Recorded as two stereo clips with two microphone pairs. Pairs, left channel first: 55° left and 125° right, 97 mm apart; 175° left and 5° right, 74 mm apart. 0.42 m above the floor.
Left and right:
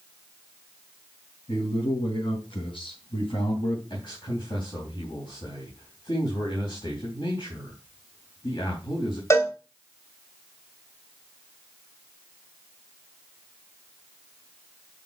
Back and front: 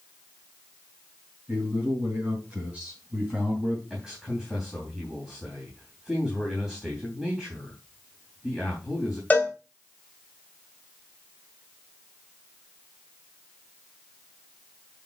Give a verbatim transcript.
A little way up this, we found where ex confesso, he will say, things were in a state of nature. The apple is...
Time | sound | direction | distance
1.5 | a man speaking | 55° left | 4.5 m
3.9 | a man speaking | 75° left | 3 m
9.3 | a cowbell | 110° left | 1.9 m